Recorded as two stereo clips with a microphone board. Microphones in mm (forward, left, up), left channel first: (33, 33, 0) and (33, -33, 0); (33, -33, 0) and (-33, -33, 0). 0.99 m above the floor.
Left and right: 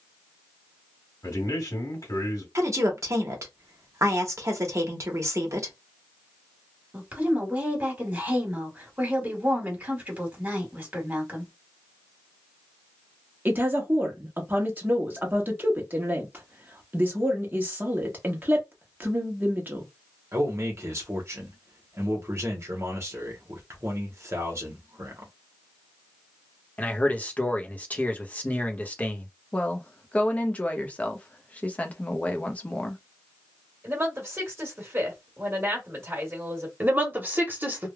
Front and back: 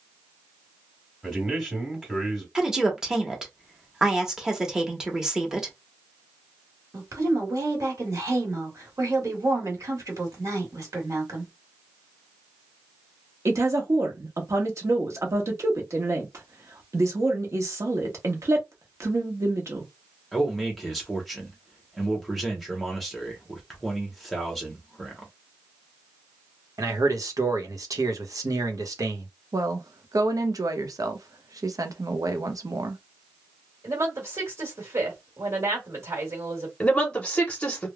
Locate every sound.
1.2 s a man speaking: 95° left, 1.7 m
2.5 s a woman speaking: 100° right, 1.0 m
6.9 s a woman speaking: 150° right, 1.6 m
13.4 s a woman speaking: 145° right, 1.1 m
20.3 s a man speaking: 90° right, 0.9 m
26.8 s a man speaking: 155° left, 0.8 m
29.5 s a woman speaking: 155° left, 0.7 m
33.8 s a woman speaking: 145° right, 1.5 m
36.8 s a woman speaking: 60° right, 0.9 m